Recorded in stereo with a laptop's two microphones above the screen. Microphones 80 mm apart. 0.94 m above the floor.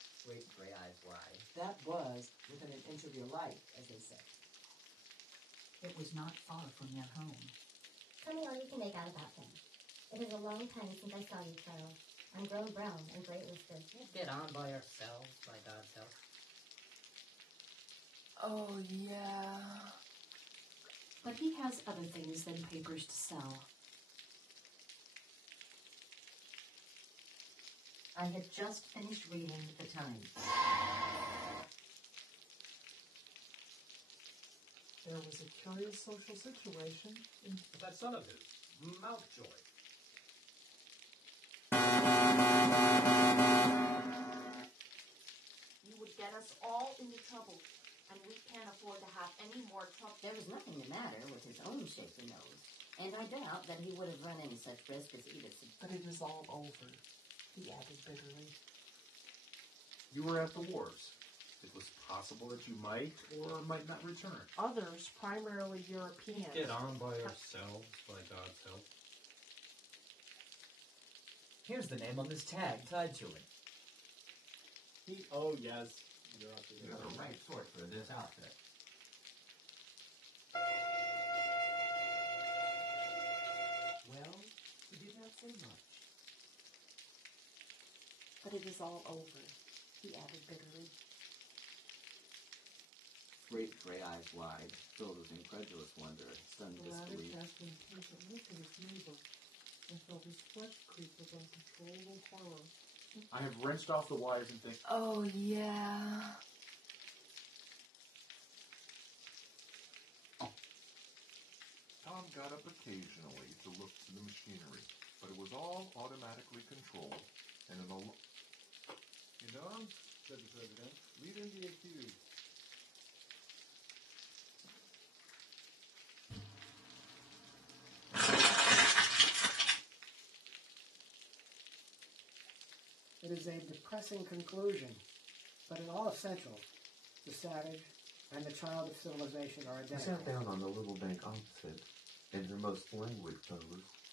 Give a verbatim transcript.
Great gray eyes wide. That was within an inch of your life, as they say. It was not far from your home. Tell me all you can make out about them. It is a long time since I saw you, Charles. I'm grown brown and great listed. Just get on by yourselves, by God's help. Oh, yeah. But he has other things than papers to sell. I had just finished reading The Times. There was a curious social situation. In that son of his, Mountjoy. You would get us all into trouble, and we can't afford to have any more trouble. There was nothing the matter with his own shaky nose, and I doubt that he would have run any such risk as Edith. But it is all over, he added bitterly. You were at the wars. It was possible that you might or might not return. Others, primarily Europeans. Get on by yourselves, by God's help. Here's the name on this tag tied to it. He, oh, yes. You're, You're the right sort for this outfit. Well, he did not say much. But it is all over, he added bitterly. Great gray eyes wide, filled with incredulous wonder, stunned disbelief. Cast an impatient look at his neighbor, and felt his flesh creep with uncontrollable horror. I have wrenched off the wires and think, oh, yeah. Tom got up occasionally to look to the machinery, but it was all automatically controlled, and in the... You know, said the President, read in the accused. It is a depressing conclusion, but in all essentials, the savage and the child of civilization are identical. He sat down on the little bank opposite, in her most languid pose,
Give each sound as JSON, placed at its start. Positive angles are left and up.
{"t": 0.2, "sound": "a man speaking", "side_deg": 45, "distance_m": 1.5}
{"t": 1.6, "sound": "a woman speaking", "side_deg": -50, "distance_m": 1.3}
{"t": 5.8, "sound": "a woman speaking", "side_deg": 40, "distance_m": 1.7}
{"t": 8.2, "sound": "a woman speaking", "side_deg": -45, "distance_m": 1.4}
{"t": 13.9, "sound": "a man speaking", "side_deg": 15, "distance_m": 0.8}
{"t": 18.4, "sound": "a woman speaking", "side_deg": -55, "distance_m": 0.8}
{"t": 21.2, "sound": "a woman speaking", "side_deg": -10, "distance_m": 1.0}
{"t": 28.2, "sound": "a woman speaking", "side_deg": -35, "distance_m": 1.4}
{"t": 30.4, "sound": "a shout", "side_deg": -30, "distance_m": 1.2}
{"t": 35.0, "sound": "a woman speaking", "side_deg": 65, "distance_m": 1.2}
{"t": 37.7, "sound": "a man speaking", "side_deg": 45, "distance_m": 1.2}
{"t": 41.7, "sound": "an alarm", "side_deg": 30, "distance_m": 0.5}
{"t": 45.8, "sound": "a woman speaking", "side_deg": -5, "distance_m": 1.1}
{"t": 50.2, "sound": "a woman speaking", "side_deg": 70, "distance_m": 0.9}
{"t": 55.8, "sound": "a woman speaking", "side_deg": 65, "distance_m": 1.2}
{"t": 60.1, "sound": "a man speaking", "side_deg": 55, "distance_m": 0.8}
{"t": 64.6, "sound": "a woman speaking", "side_deg": 10, "distance_m": 0.5}
{"t": 66.3, "sound": "a man speaking", "side_deg": 15, "distance_m": 1.0}
{"t": 71.7, "sound": "a man speaking", "side_deg": -10, "distance_m": 0.8}
{"t": 75.1, "sound": "a man speaking", "side_deg": -65, "distance_m": 0.8}
{"t": 76.8, "sound": "a man speaking", "side_deg": 55, "distance_m": 1.6}
{"t": 80.5, "sound": "a violin", "side_deg": 60, "distance_m": 0.6}
{"t": 84.0, "sound": "a woman speaking", "side_deg": 50, "distance_m": 1.6}
{"t": 88.4, "sound": "a woman speaking", "side_deg": 50, "distance_m": 0.7}
{"t": 93.5, "sound": "a man speaking", "side_deg": 40, "distance_m": 1.0}
{"t": 96.8, "sound": "a woman speaking", "side_deg": 35, "distance_m": 1.2}
{"t": 103.3, "sound": "a man speaking", "side_deg": 65, "distance_m": 0.7}
{"t": 104.8, "sound": "a woman speaking", "side_deg": -15, "distance_m": 1.1}
{"t": 110.4, "sound": "tapping", "side_deg": 55, "distance_m": 1.5}
{"t": 112.0, "sound": "a man speaking", "side_deg": 40, "distance_m": 0.6}
{"t": 117.1, "sound": "chopping", "side_deg": 55, "distance_m": 1.3}
{"t": 119.4, "sound": "a man speaking", "side_deg": -25, "distance_m": 0.6}
{"t": 126.3, "sound": "crumpling", "side_deg": -10, "distance_m": 1.0}
{"t": 133.2, "sound": "a man speaking", "side_deg": -30, "distance_m": 0.7}
{"t": 139.9, "sound": "a man speaking", "side_deg": 70, "distance_m": 1.2}